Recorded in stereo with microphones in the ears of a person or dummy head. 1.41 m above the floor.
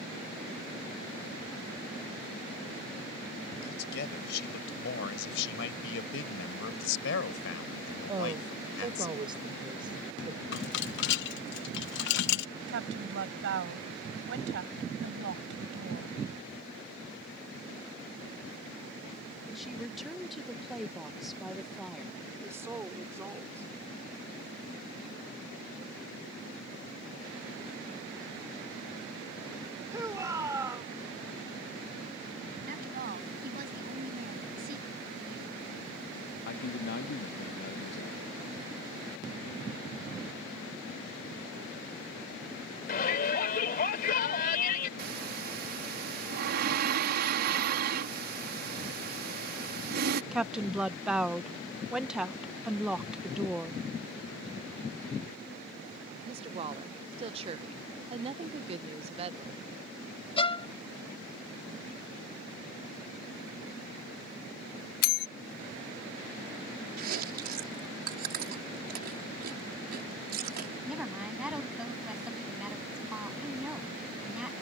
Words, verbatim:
Together, she looked more as if she might be a big member of the sparrow family than oh, wife. That's always the case. Captain Blood bowed, went up, and locked the door. She returned to the play box by the fire. The soul exalts. Captain Blood bowed, went out, and locked the door. Mister Waller, still chirping, had nothing but good news of Edward. Never mind, that old ghost has something the matter with his paw. I know.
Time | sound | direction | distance
3.6 | a man speaking | 50° left (ahead or behind) | ?
8.1 | a woman speaking | 15° right (ahead or behind) | ?
10.5 | a rattle | 50° left (ahead or behind) | ?
12.7 | a woman speaking | 60° right (ahead or behind) | ?
19.6 | a woman speaking | 5° right (ahead or behind) | ?
22.4 | a woman speaking | 5° right (ahead or behind) | ?
29.9 | a shout | 25° right (ahead or behind) | ?
32.7 | a woman speaking | 60° right (ahead or behind) | ?
36.5 | a man speaking | 65° left (ahead or behind) | ?
42.9 | a shout | 40° left (ahead or behind) | ?
45.0 | breathing | 45° right (ahead or behind) | ?
50.3 | a woman speaking | 10° right (ahead or behind) | ?
56.2 | a woman speaking | 40° right (ahead or behind) | ?
60.4 | a violin | 35° left (ahead or behind) | ?
65.0 | a bell | 60° left (ahead or behind) | ?
67.0 | chewing | 40° right (ahead or behind) | ?
70.8 | a woman speaking | 15° right (ahead or behind) | ?